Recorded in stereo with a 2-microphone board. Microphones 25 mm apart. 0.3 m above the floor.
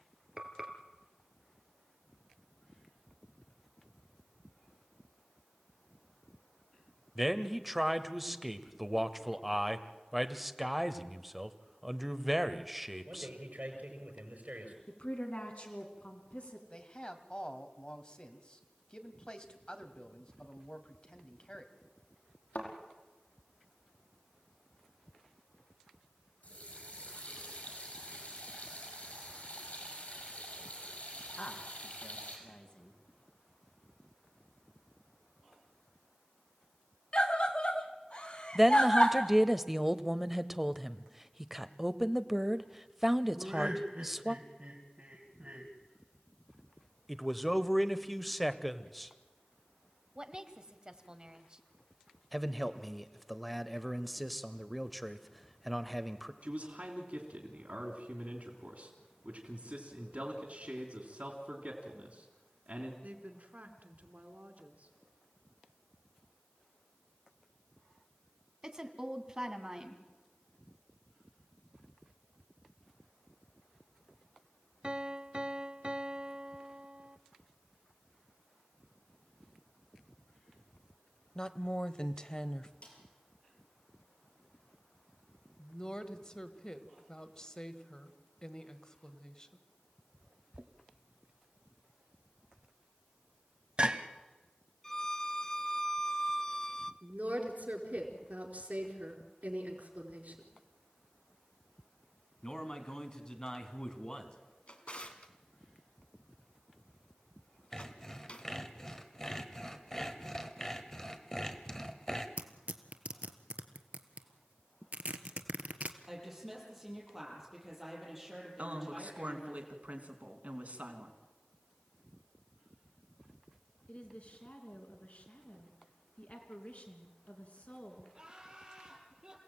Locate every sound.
0.4 s frying: 20° right (ahead or behind), 2.5 m
7.2 s a man speaking: 5° right (ahead or behind), 1.2 m
13.1 s a man speaking: 80° right, 6 m
14.9 s a woman speaking: 55° left (ahead or behind), 3 m
16.7 s a man speaking: 40° left (ahead or behind), 2 m
22.6 s a thud: 85° left, 5 m
26.4 s a running tap: 70° left (ahead or behind), 5.5 m
31.4 s a woman speaking: 55° left (ahead or behind), 2 m
37.1 s a scream: 45° left (ahead or behind), 2 m
38.5 s a woman speaking: 10° right (ahead or behind), 0.9 m
43.4 s laughter: 55° right (ahead or behind), 2.5 m
47.1 s a man speaking: 5° left (ahead or behind), 0.9 m
50.1 s a woman speaking: 30° right (ahead or behind), 1.7 m
52.3 s a man speaking: 5° left (ahead or behind), 0.9 m
56.4 s a man speaking: 65° right (ahead or behind), 3 m
63.0 s a woman speaking: 70° right (ahead or behind), 3 m
68.6 s a woman speaking: 25° right (ahead or behind), 2.5 m
74.8 s a piano: 40° right (ahead or behind), 0.6 m
81.3 s a woman speaking: 30° left (ahead or behind), 1.0 m
82.8 s a snare drum: 60° left (ahead or behind), 6 m
85.6 s a woman speaking: 30° left (ahead or behind), 1.4 m
90.5 s knocking: 40° right (ahead or behind), 1.2 m
94.8 s a violin: 20° left (ahead or behind), 0.7 m
97.0 s a woman speaking: 75° right (ahead or behind), 4.5 m
102.4 s a man speaking: 30° left (ahead or behind), 2.5 m
104.7 s a drawer: 50° left (ahead or behind), 1.9 m
107.7 s sawing: 20° left (ahead or behind), 1.6 m
112.4 s tearing paper: 90° right, 1.4 m
116.1 s a woman speaking: 5° right (ahead or behind), 8 m
118.6 s a woman speaking: 65° right (ahead or behind), 3 m
123.9 s a woman speaking: 75° left (ahead or behind), 3.5 m
128.1 s laughter: 30° right (ahead or behind), 9 m